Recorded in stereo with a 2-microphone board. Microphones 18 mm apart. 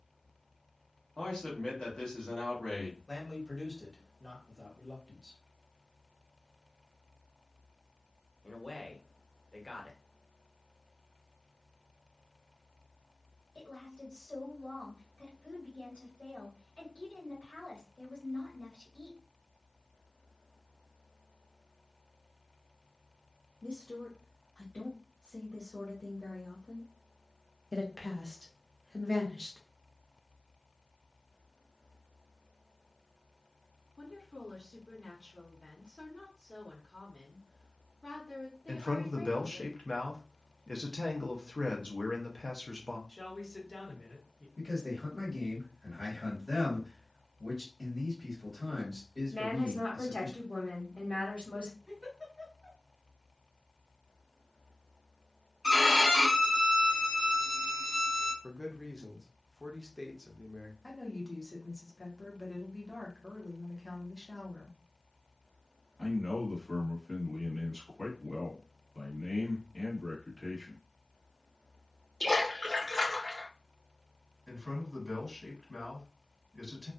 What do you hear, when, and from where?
1.2 s a man speaking: 45° left (ahead or behind), 1.1 m
3.1 s a man speaking: 15° left (ahead or behind), 1.0 m
8.4 s a man speaking: 10° left (ahead or behind), 0.8 m
13.6 s a woman speaking: 70° left (ahead or behind), 1.4 m
23.6 s a woman speaking: 65° left (ahead or behind), 0.9 m
27.7 s a woman speaking: 15° left (ahead or behind), 0.7 m
34.0 s a woman speaking: 25° left (ahead or behind), 0.7 m
38.7 s a man speaking: 45° left (ahead or behind), 0.5 m
43.1 s a man speaking: 35° left (ahead or behind), 1.2 m
44.6 s a man speaking: 20° left (ahead or behind), 1.4 m
49.3 s a woman speaking: 70° left (ahead or behind), 1.2 m
51.9 s a giggle: 20° left (ahead or behind), 1.5 m
55.6 s a violin: 5° right (ahead or behind), 1.1 m
58.4 s a man speaking: 25° right (ahead or behind), 0.5 m
60.8 s a woman speaking: 5° right (ahead or behind), 0.8 m
66.0 s a man speaking: 20° left (ahead or behind), 1.5 m
72.2 s a splash: 40° left (ahead or behind), 1.0 m
74.5 s a man speaking: 20° left (ahead or behind), 1.6 m